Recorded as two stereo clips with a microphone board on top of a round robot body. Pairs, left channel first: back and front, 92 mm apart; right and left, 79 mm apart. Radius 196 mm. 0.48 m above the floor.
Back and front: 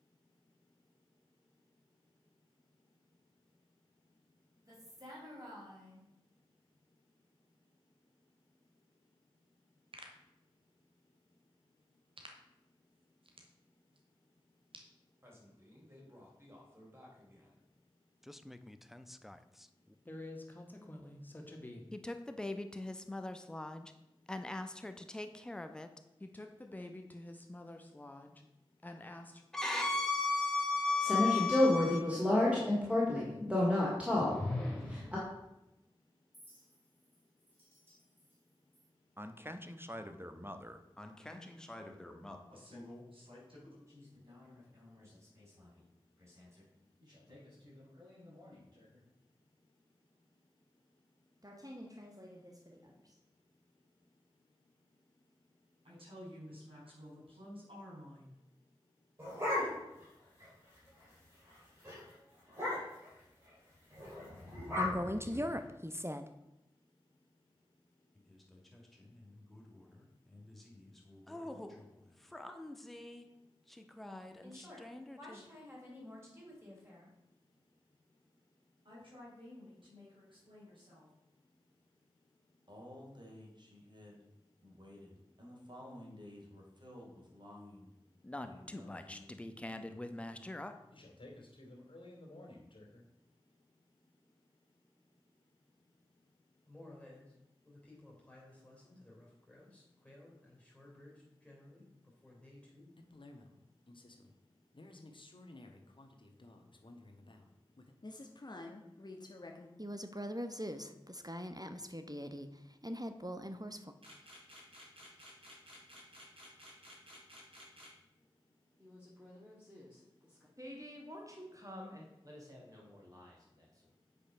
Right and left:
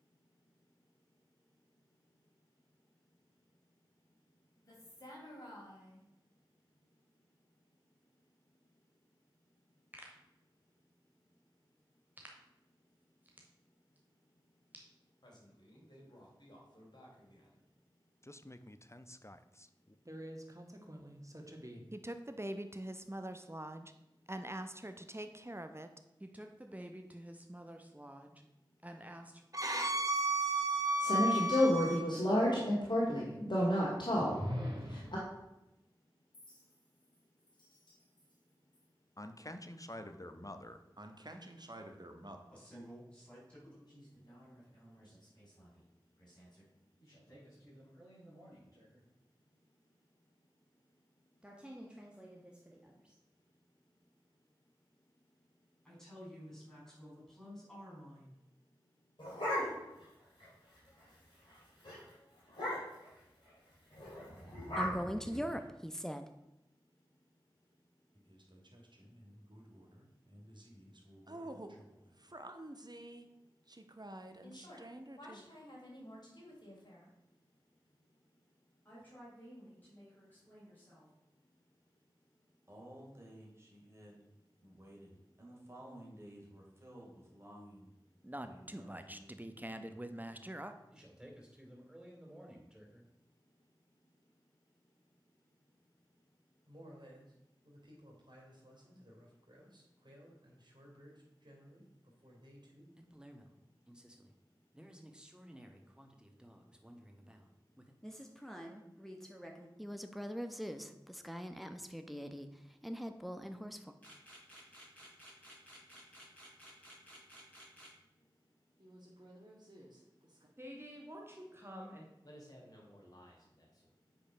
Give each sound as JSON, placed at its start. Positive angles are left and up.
{"t": 4.7, "sound": "a woman speaking", "azimuth_deg": -50, "distance_m": 4.5}
{"t": 9.9, "sound": "a pop", "azimuth_deg": 20, "distance_m": 1.1}
{"t": 15.2, "sound": "a man speaking", "azimuth_deg": -65, "distance_m": 3.0}
{"t": 18.2, "sound": "a man speaking", "azimuth_deg": -85, "distance_m": 0.7}
{"t": 20.1, "sound": "a man speaking", "azimuth_deg": 115, "distance_m": 1.8}
{"t": 21.9, "sound": "a woman speaking", "azimuth_deg": 105, "distance_m": 0.9}
{"t": 26.2, "sound": "a woman speaking", "azimuth_deg": 135, "distance_m": 1.0}
{"t": 29.5, "sound": "a violin", "azimuth_deg": 100, "distance_m": 1.5}
{"t": 31.0, "sound": "a woman speaking", "azimuth_deg": -75, "distance_m": 2.0}
{"t": 34.2, "sound": "a whoosh", "azimuth_deg": 95, "distance_m": 2.5}
{"t": 36.3, "sound": "a clink", "azimuth_deg": -70, "distance_m": 3.0}
{"t": 39.2, "sound": "a man speaking", "azimuth_deg": -60, "distance_m": 0.9}
{"t": 41.0, "sound": "a man speaking", "azimuth_deg": 100, "distance_m": 1.4}
{"t": 42.5, "sound": "a man speaking", "azimuth_deg": -15, "distance_m": 5.0}
{"t": 43.9, "sound": "a man speaking", "azimuth_deg": -60, "distance_m": 4.5}
{"t": 47.0, "sound": "a man speaking", "azimuth_deg": -40, "distance_m": 5.5}
{"t": 51.4, "sound": "a woman speaking", "azimuth_deg": 20, "distance_m": 1.5}
{"t": 55.9, "sound": "a woman speaking", "azimuth_deg": -5, "distance_m": 5.0}
{"t": 59.2, "sound": "a dog barking", "azimuth_deg": -60, "distance_m": 4.5}
{"t": 64.8, "sound": "a woman speaking", "azimuth_deg": -15, "distance_m": 0.7}
{"t": 68.1, "sound": "a man speaking", "azimuth_deg": 90, "distance_m": 2.5}
{"t": 71.3, "sound": "a woman speaking", "azimuth_deg": 90, "distance_m": 1.2}
{"t": 74.4, "sound": "a woman speaking", "azimuth_deg": -60, "distance_m": 3.0}
{"t": 78.8, "sound": "a woman speaking", "azimuth_deg": -20, "distance_m": 4.0}
{"t": 82.7, "sound": "a man speaking", "azimuth_deg": 35, "distance_m": 2.5}
{"t": 88.2, "sound": "a man speaking", "azimuth_deg": 120, "distance_m": 1.0}
{"t": 90.9, "sound": "a man speaking", "azimuth_deg": 175, "distance_m": 2.5}
{"t": 96.7, "sound": "a man speaking", "azimuth_deg": 95, "distance_m": 3.0}
{"t": 103.0, "sound": "a man speaking", "azimuth_deg": 170, "distance_m": 1.4}
{"t": 108.0, "sound": "a woman speaking", "azimuth_deg": -175, "distance_m": 1.2}
{"t": 109.8, "sound": "a woman speaking", "azimuth_deg": 0, "distance_m": 1.0}
{"t": 114.0, "sound": "a camera shutter", "azimuth_deg": -20, "distance_m": 4.0}
{"t": 118.8, "sound": "a woman speaking", "azimuth_deg": 75, "distance_m": 2.0}
{"t": 120.6, "sound": "a woman speaking", "azimuth_deg": 40, "distance_m": 1.8}
{"t": 122.2, "sound": "a man speaking", "azimuth_deg": -50, "distance_m": 2.0}